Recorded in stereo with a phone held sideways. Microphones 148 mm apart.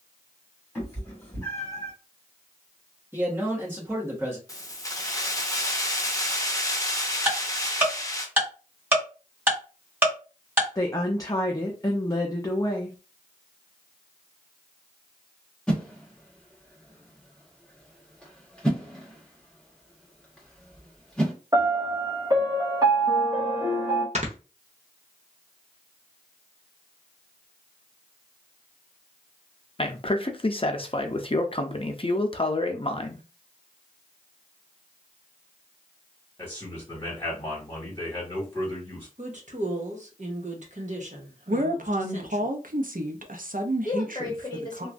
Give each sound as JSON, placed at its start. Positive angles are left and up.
{"t": 0.8, "sound": "a cat meowing", "side_deg": 15, "distance_m": 2.0}
{"t": 3.1, "sound": "a man speaking", "side_deg": -15, "distance_m": 1.2}
{"t": 4.5, "sound": "keys jangling", "side_deg": 20, "distance_m": 0.8}
{"t": 7.2, "sound": "ticking", "side_deg": -15, "distance_m": 2.5}
{"t": 10.8, "sound": "a woman speaking", "side_deg": 25, "distance_m": 0.5}
{"t": 15.7, "sound": "a whoosh", "side_deg": 5, "distance_m": 1.3}
{"t": 21.5, "sound": "a piano", "side_deg": -25, "distance_m": 1.0}
{"t": 24.1, "sound": "snoring", "side_deg": -50, "distance_m": 0.8}
{"t": 29.8, "sound": "a man speaking", "side_deg": 40, "distance_m": 0.5}
{"t": 36.4, "sound": "a man speaking", "side_deg": 20, "distance_m": 1.8}
{"t": 39.2, "sound": "a woman speaking", "side_deg": -55, "distance_m": 1.0}
{"t": 41.5, "sound": "a woman speaking", "side_deg": -70, "distance_m": 0.6}
{"t": 43.9, "sound": "a woman speaking", "side_deg": 30, "distance_m": 0.8}